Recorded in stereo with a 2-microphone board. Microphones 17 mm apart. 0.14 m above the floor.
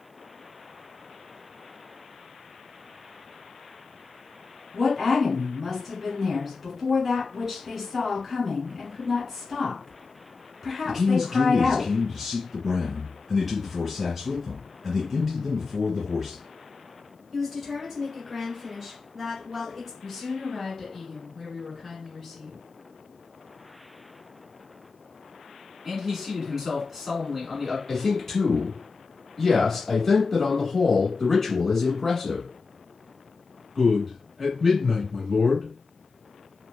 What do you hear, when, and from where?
4.7 s a woman speaking: 15° right (ahead or behind), 1.4 m
10.8 s a man speaking: 5° right (ahead or behind), 1.8 m
17.3 s a woman speaking: 20° right (ahead or behind), 1.5 m
20.0 s a woman speaking: 10° left (ahead or behind), 1.9 m
25.9 s a man speaking: 15° right (ahead or behind), 1.2 m
27.9 s a man speaking: 20° left (ahead or behind), 1.1 m
33.8 s a man speaking: 20° right (ahead or behind), 1.1 m